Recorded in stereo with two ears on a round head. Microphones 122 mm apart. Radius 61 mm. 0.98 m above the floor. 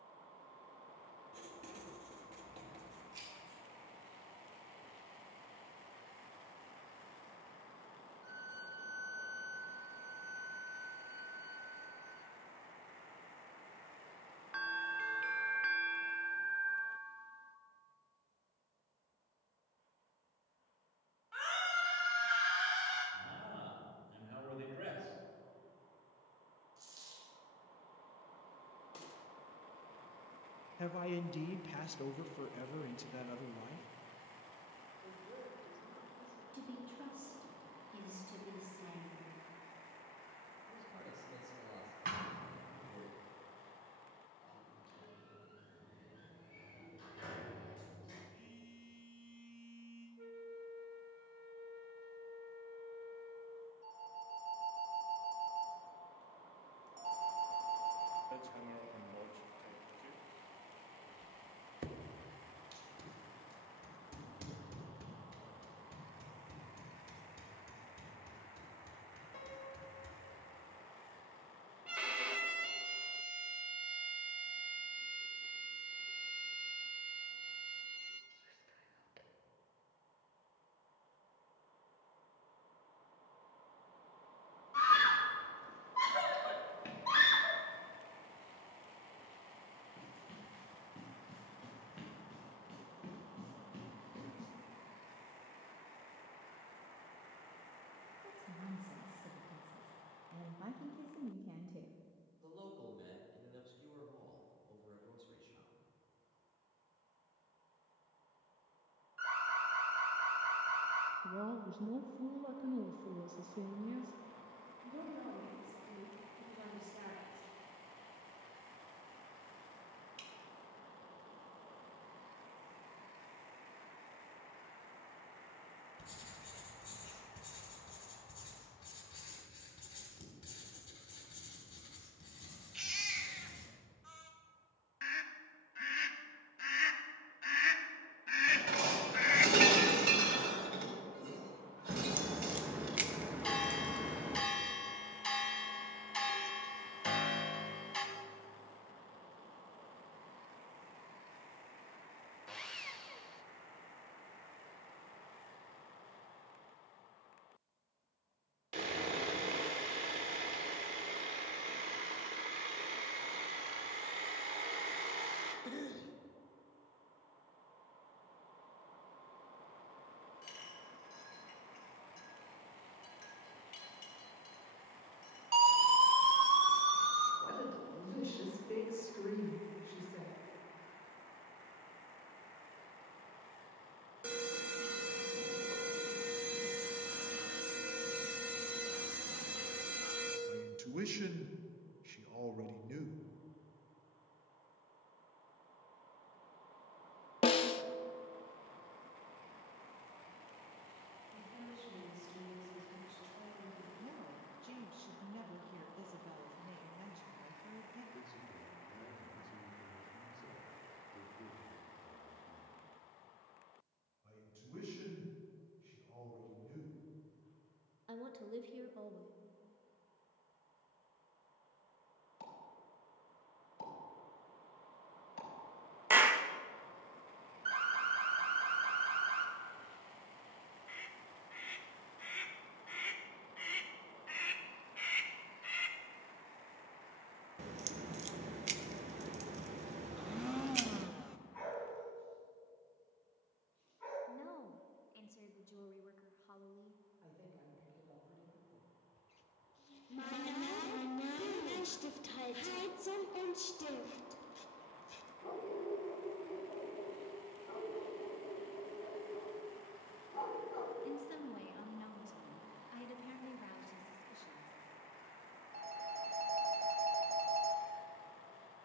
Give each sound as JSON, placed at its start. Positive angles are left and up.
{"t": 1.3, "sound": "writing", "side_deg": -50, "distance_m": 2.0}
{"t": 3.1, "sound": "keys jangling", "side_deg": -30, "distance_m": 4.0}
{"t": 8.2, "sound": "a violin", "side_deg": -25, "distance_m": 0.8}
{"t": 14.5, "sound": "a bell", "side_deg": -10, "distance_m": 0.7}
{"t": 21.3, "sound": "a scream", "side_deg": -5, "distance_m": 6.0}
{"t": 23.1, "sound": "a man speaking", "side_deg": -60, "distance_m": 4.0}
{"t": 26.8, "sound": "a dropped coin", "side_deg": -25, "distance_m": 3.0}
{"t": 28.9, "sound": "a gunshot", "side_deg": 40, "distance_m": 2.0}
{"t": 30.8, "sound": "a man speaking", "side_deg": 45, "distance_m": 0.6}
{"t": 35.0, "sound": "a woman speaking", "side_deg": -40, "distance_m": 2.0}
{"t": 36.5, "sound": "a woman speaking", "side_deg": -15, "distance_m": 2.5}
{"t": 40.7, "sound": "a man speaking", "side_deg": -25, "distance_m": 3.5}
{"t": 42.0, "sound": "a thud", "side_deg": -70, "distance_m": 4.0}
{"t": 44.4, "sound": "a sliding door", "side_deg": 35, "distance_m": 5.0}
{"t": 48.3, "sound": "a phone buzzing", "side_deg": 10, "distance_m": 2.0}
{"t": 50.2, "sound": "a flute", "side_deg": -80, "distance_m": 0.7}
{"t": 53.8, "sound": "a phone ringing", "side_deg": -60, "distance_m": 2.0}
{"t": 58.3, "sound": "hammering", "side_deg": -80, "distance_m": 0.9}
{"t": 62.7, "sound": "tape being pulled", "side_deg": -75, "distance_m": 2.5}
{"t": 69.3, "sound": "a piano", "side_deg": 55, "distance_m": 1.5}
{"t": 71.8, "sound": "a violin", "side_deg": -10, "distance_m": 1.2}
{"t": 78.3, "sound": "whispering", "side_deg": -75, "distance_m": 2.0}
{"t": 84.7, "sound": "a scream", "side_deg": 20, "distance_m": 1.6}
{"t": 90.0, "sound": "running footsteps", "side_deg": 15, "distance_m": 5.0}
{"t": 94.4, "sound": "a snare drum", "side_deg": 30, "distance_m": 1.0}
{"t": 98.2, "sound": "a woman speaking", "side_deg": -35, "distance_m": 0.9}
{"t": 102.4, "sound": "a man speaking", "side_deg": -35, "distance_m": 3.5}
{"t": 109.2, "sound": "an alarm", "side_deg": -15, "distance_m": 4.5}
{"t": 111.2, "sound": "a woman speaking", "side_deg": -35, "distance_m": 0.6}
{"t": 114.8, "sound": "a woman speaking", "side_deg": -60, "distance_m": 1.9}
{"t": 120.2, "sound": "dripping", "side_deg": -50, "distance_m": 2.0}
{"t": 126.0, "sound": "writing", "side_deg": 40, "distance_m": 3.0}
{"t": 132.7, "sound": "a baby crying", "side_deg": -5, "distance_m": 1.9}
{"t": 135.0, "sound": "a scream", "side_deg": 70, "distance_m": 1.0}
{"t": 138.5, "sound": "dishes clattering", "side_deg": -80, "distance_m": 3.5}
{"t": 141.9, "sound": "a crack", "side_deg": -10, "distance_m": 0.9}
{"t": 143.4, "sound": "a bell", "side_deg": 5, "distance_m": 1.6}
{"t": 147.1, "sound": "a piano", "side_deg": 60, "distance_m": 1.1}
{"t": 152.5, "sound": "sawing", "side_deg": 5, "distance_m": 0.6}
{"t": 158.7, "sound": "sawing", "side_deg": -60, "distance_m": 2.5}
{"t": 165.6, "sound": "a cough", "side_deg": 25, "distance_m": 1.0}
{"t": 170.4, "sound": "a clink", "side_deg": 70, "distance_m": 3.5}
{"t": 175.5, "sound": "a siren", "side_deg": -45, "distance_m": 2.5}
{"t": 177.4, "sound": "a woman speaking", "side_deg": 15, "distance_m": 3.5}
{"t": 184.2, "sound": "an alarm", "side_deg": -10, "distance_m": 1.1}
{"t": 190.5, "sound": "a man speaking", "side_deg": -75, "distance_m": 1.0}
{"t": 197.4, "sound": "a snare drum", "side_deg": 40, "distance_m": 0.5}
{"t": 201.3, "sound": "a woman speaking", "side_deg": -55, "distance_m": 4.5}
{"t": 204.0, "sound": "a woman speaking", "side_deg": -40, "distance_m": 0.9}
{"t": 208.1, "sound": "a man speaking", "side_deg": 35, "distance_m": 1.9}
{"t": 214.2, "sound": "a man speaking", "side_deg": -15, "distance_m": 4.5}
{"t": 218.1, "sound": "a woman speaking", "side_deg": -40, "distance_m": 1.1}
{"t": 222.4, "sound": "a pop", "side_deg": 80, "distance_m": 4.0}
{"t": 226.1, "sound": "a clap", "side_deg": -15, "distance_m": 0.7}
{"t": 227.7, "sound": "an alarm", "side_deg": -45, "distance_m": 1.2}
{"t": 230.9, "sound": "a scream", "side_deg": 10, "distance_m": 1.2}
{"t": 237.6, "sound": "a crack", "side_deg": -55, "distance_m": 0.7}
{"t": 240.1, "sound": "a blender", "side_deg": -5, "distance_m": 0.6}
{"t": 241.5, "sound": "a dog barking", "side_deg": 10, "distance_m": 3.5}
{"t": 244.3, "sound": "a woman speaking", "side_deg": 20, "distance_m": 0.6}
{"t": 247.2, "sound": "a man speaking", "side_deg": -15, "distance_m": 4.0}
{"t": 249.2, "sound": "a cupboard door", "side_deg": 50, "distance_m": 0.8}
{"t": 255.4, "sound": "a dog barking", "side_deg": 40, "distance_m": 1.8}
{"t": 261.0, "sound": "a woman speaking", "side_deg": 60, "distance_m": 1.2}
{"t": 265.7, "sound": "a phone ringing", "side_deg": -50, "distance_m": 0.9}